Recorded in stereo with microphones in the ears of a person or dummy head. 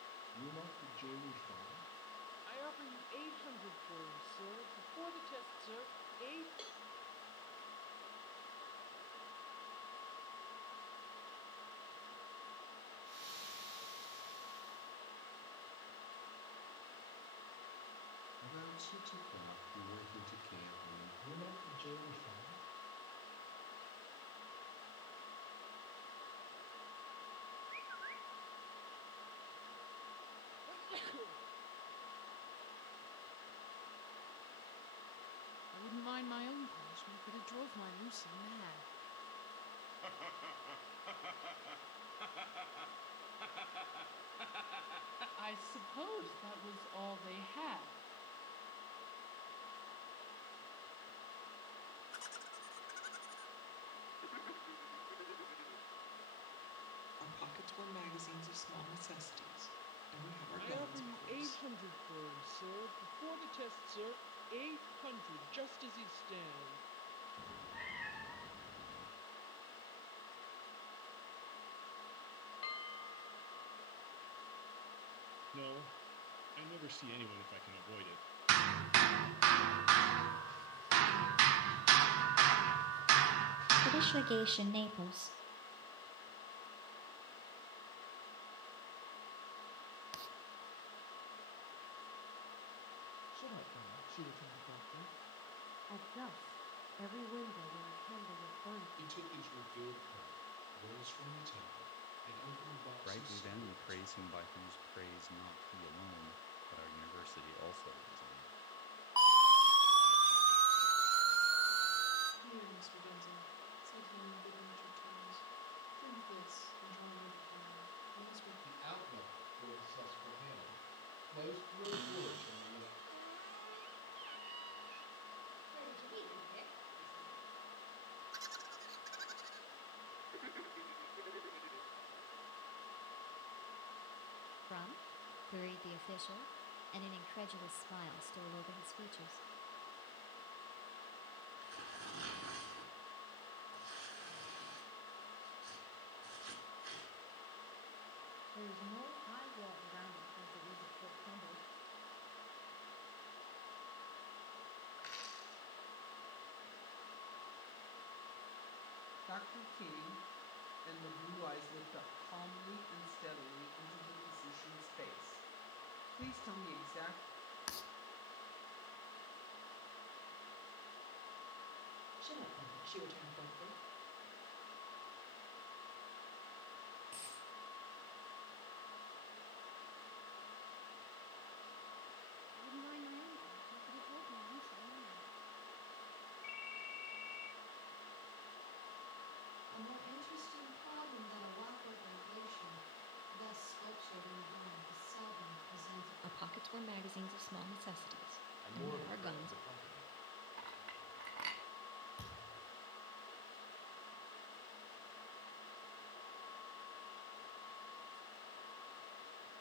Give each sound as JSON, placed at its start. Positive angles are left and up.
{"t": 0.3, "sound": "a man speaking", "side_deg": 15, "distance_m": 2.5}
{"t": 2.5, "sound": "a woman speaking", "side_deg": 0, "distance_m": 1.2}
{"t": 6.6, "sound": "a cowbell", "side_deg": -5, "distance_m": 1.3}
{"t": 13.0, "sound": "frying", "side_deg": -60, "distance_m": 8.5}
{"t": 18.4, "sound": "a man speaking", "side_deg": 85, "distance_m": 3.5}
{"t": 21.2, "sound": "a man speaking", "side_deg": 15, "distance_m": 5.5}
{"t": 27.7, "sound": "a bird", "side_deg": -75, "distance_m": 1.0}
{"t": 30.7, "sound": "a sneeze", "side_deg": -25, "distance_m": 0.6}
{"t": 35.7, "sound": "a woman speaking", "side_deg": 65, "distance_m": 0.7}
{"t": 40.0, "sound": "laughter", "side_deg": -10, "distance_m": 3.0}
{"t": 45.4, "sound": "a woman speaking", "side_deg": -10, "distance_m": 2.5}
{"t": 52.1, "sound": "laughter", "side_deg": 35, "distance_m": 0.7}
{"t": 57.2, "sound": "a woman speaking", "side_deg": 40, "distance_m": 3.0}
{"t": 60.6, "sound": "a woman speaking", "side_deg": -35, "distance_m": 1.0}
{"t": 67.4, "sound": "a cat meowing", "side_deg": 0, "distance_m": 1.0}
{"t": 72.6, "sound": "a bell", "side_deg": 20, "distance_m": 1.3}
{"t": 75.5, "sound": "a man speaking", "side_deg": -50, "distance_m": 1.1}
{"t": 78.5, "sound": "hammering", "side_deg": -70, "distance_m": 0.5}
{"t": 83.8, "sound": "a woman speaking", "side_deg": -30, "distance_m": 1.3}
{"t": 90.1, "sound": "writing", "side_deg": -45, "distance_m": 0.7}
{"t": 93.3, "sound": "a woman speaking", "side_deg": 60, "distance_m": 1.1}
{"t": 95.9, "sound": "a woman speaking", "side_deg": 5, "distance_m": 1.7}
{"t": 99.0, "sound": "a man speaking", "side_deg": -50, "distance_m": 4.5}
{"t": 103.0, "sound": "a man speaking", "side_deg": 55, "distance_m": 0.6}
{"t": 109.2, "sound": "a siren", "side_deg": -15, "distance_m": 3.0}
{"t": 112.4, "sound": "a woman speaking", "side_deg": 80, "distance_m": 3.5}
{"t": 118.6, "sound": "a man speaking", "side_deg": -55, "distance_m": 9.0}
{"t": 121.8, "sound": "a cupboard door", "side_deg": -65, "distance_m": 0.7}
{"t": 125.7, "sound": "a woman speaking", "side_deg": -60, "distance_m": 6.5}
{"t": 128.3, "sound": "laughter", "side_deg": -20, "distance_m": 1.3}
{"t": 134.7, "sound": "a woman speaking", "side_deg": 30, "distance_m": 0.7}
{"t": 141.6, "sound": "tearing paper", "side_deg": -70, "distance_m": 3.0}
{"t": 148.6, "sound": "a woman speaking", "side_deg": 10, "distance_m": 2.5}
{"t": 155.0, "sound": "a dropped coin", "side_deg": 10, "distance_m": 1.5}
{"t": 159.3, "sound": "a woman speaking", "side_deg": 15, "distance_m": 2.5}
{"t": 166.2, "sound": "ticking", "side_deg": -55, "distance_m": 3.0}
{"t": 167.7, "sound": "writing", "side_deg": 60, "distance_m": 1.9}
{"t": 172.2, "sound": "a woman speaking", "side_deg": -45, "distance_m": 5.5}
{"t": 177.1, "sound": "a dropped coin", "side_deg": -10, "distance_m": 2.5}
{"t": 182.6, "sound": "a woman speaking", "side_deg": -40, "distance_m": 1.0}
{"t": 186.4, "sound": "a ringtone", "side_deg": 30, "distance_m": 0.6}
{"t": 189.7, "sound": "a woman speaking", "side_deg": -85, "distance_m": 6.0}
{"t": 196.2, "sound": "a woman speaking", "side_deg": -30, "distance_m": 1.2}
{"t": 198.6, "sound": "a man speaking", "side_deg": 15, "distance_m": 4.5}
{"t": 200.6, "sound": "a clink", "side_deg": -65, "distance_m": 2.0}
{"t": 202.2, "sound": "a thud", "side_deg": 15, "distance_m": 5.5}